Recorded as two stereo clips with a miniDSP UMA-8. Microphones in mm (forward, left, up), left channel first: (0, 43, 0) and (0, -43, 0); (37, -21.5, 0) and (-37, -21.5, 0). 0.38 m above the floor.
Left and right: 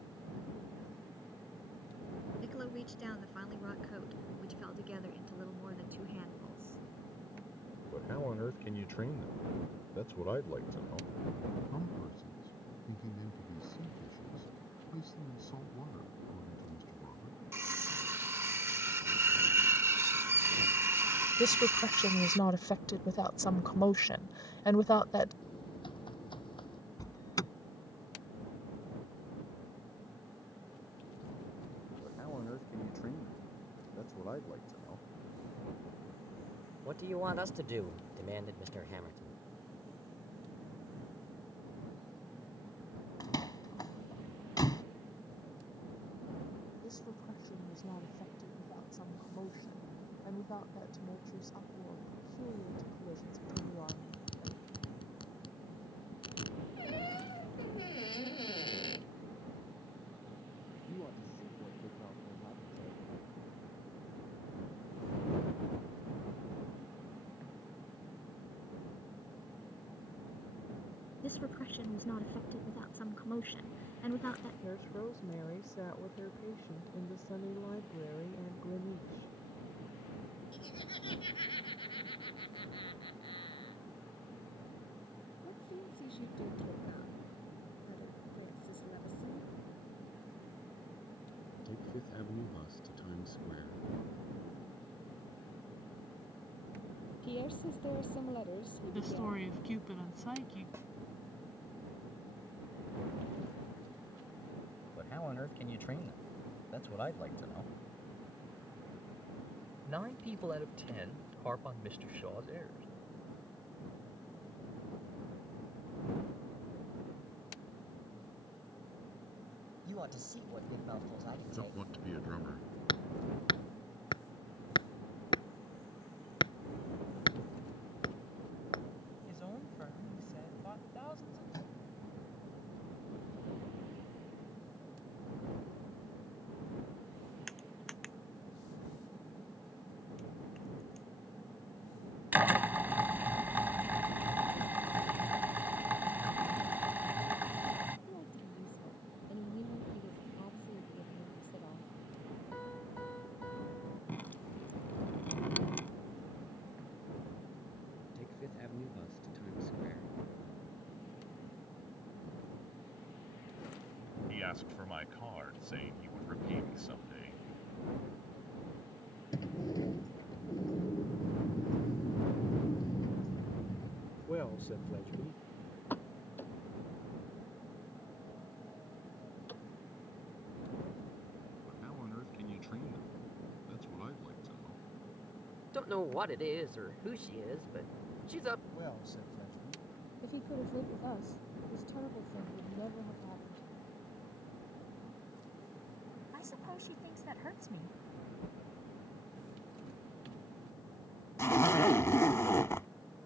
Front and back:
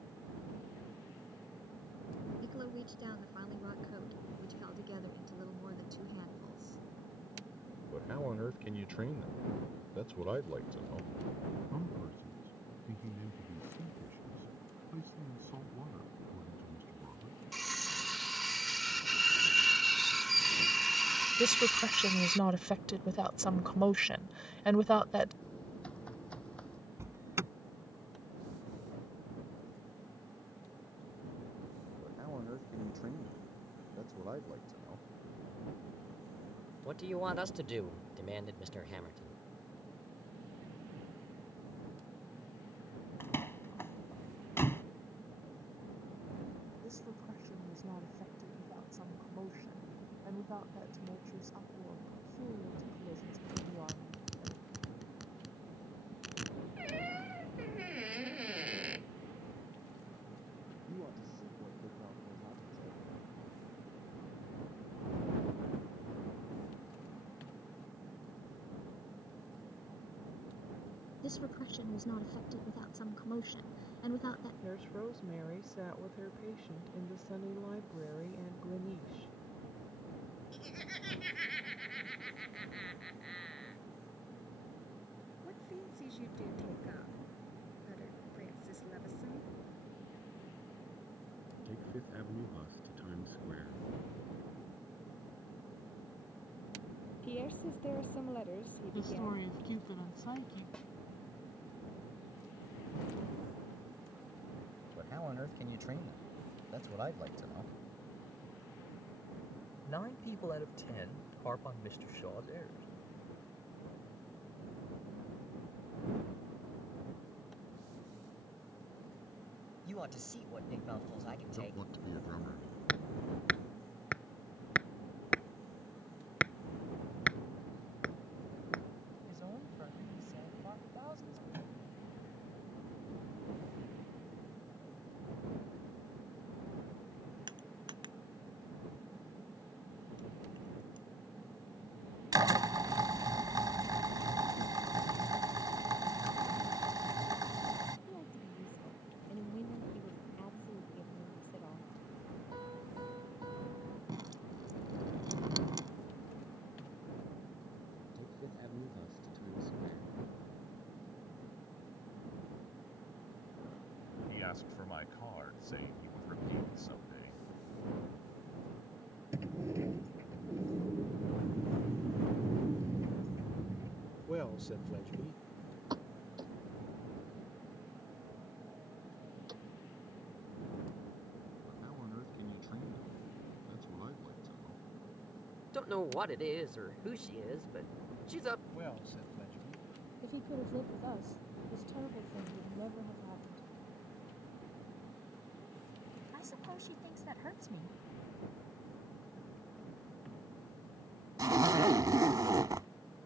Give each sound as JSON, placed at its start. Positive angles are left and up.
{"t": 2.4, "sound": "a woman speaking", "azimuth_deg": 175}
{"t": 7.9, "sound": "a man speaking", "azimuth_deg": 120}
{"t": 11.7, "sound": "a man speaking", "azimuth_deg": 125}
{"t": 17.5, "sound": "cutlery clinking", "azimuth_deg": -90}
{"t": 21.4, "sound": "a woman speaking", "azimuth_deg": 105}
{"t": 25.4, "sound": "typing on a keyboard", "azimuth_deg": 75}
{"t": 27.0, "sound": "an alarm", "azimuth_deg": 130}
{"t": 32.0, "sound": "a man speaking", "azimuth_deg": 145}
{"t": 36.9, "sound": "a man speaking", "azimuth_deg": -105}
{"t": 43.2, "sound": "a door slam", "azimuth_deg": 55}
{"t": 46.8, "sound": "a woman speaking", "azimuth_deg": 130}
{"t": 53.6, "sound": "tearing paper", "azimuth_deg": 95}
{"t": 56.8, "sound": "a squeak", "azimuth_deg": 110}
{"t": 60.9, "sound": "a man speaking", "azimuth_deg": 155}
{"t": 71.2, "sound": "a woman speaking", "azimuth_deg": 25}
{"t": 74.6, "sound": "a woman speaking", "azimuth_deg": 100}
{"t": 80.5, "sound": "laughter", "azimuth_deg": 85}
{"t": 85.4, "sound": "a woman speaking", "azimuth_deg": 95}
{"t": 91.7, "sound": "a man speaking", "azimuth_deg": 115}
{"t": 97.2, "sound": "a woman speaking", "azimuth_deg": 70}
{"t": 98.9, "sound": "a woman speaking", "azimuth_deg": 0}
{"t": 100.7, "sound": "a snare drum", "azimuth_deg": -70}
{"t": 105.0, "sound": "a man speaking", "azimuth_deg": 150}
{"t": 109.8, "sound": "a man speaking", "azimuth_deg": -25}
{"t": 119.8, "sound": "a man speaking", "azimuth_deg": -85}
{"t": 121.5, "sound": "a man speaking", "azimuth_deg": 10}
{"t": 122.9, "sound": "hammering", "azimuth_deg": 75}
{"t": 129.3, "sound": "a woman speaking", "azimuth_deg": 165}
{"t": 131.5, "sound": "a microwave", "azimuth_deg": 125}
{"t": 137.5, "sound": "crushing", "azimuth_deg": 175}
{"t": 142.3, "sound": "a drill", "azimuth_deg": -155}
{"t": 148.1, "sound": "a woman speaking", "azimuth_deg": 70}
{"t": 152.5, "sound": "a piano", "azimuth_deg": 165}
{"t": 154.1, "sound": "dripping", "azimuth_deg": 160}
{"t": 158.2, "sound": "a man speaking", "azimuth_deg": 170}
{"t": 164.3, "sound": "a man speaking", "azimuth_deg": -10}
{"t": 169.3, "sound": "a sliding door", "azimuth_deg": 130}
{"t": 174.3, "sound": "a man speaking", "azimuth_deg": 80}
{"t": 175.9, "sound": "a pop", "azimuth_deg": 160}
{"t": 181.7, "sound": "a man speaking", "azimuth_deg": -175}
{"t": 185.7, "sound": "a woman speaking", "azimuth_deg": -125}
{"t": 188.7, "sound": "a man speaking", "azimuth_deg": 70}
{"t": 190.2, "sound": "a woman speaking", "azimuth_deg": 140}
{"t": 196.3, "sound": "a woman speaking", "azimuth_deg": -140}
{"t": 201.4, "sound": "a zipper", "azimuth_deg": 150}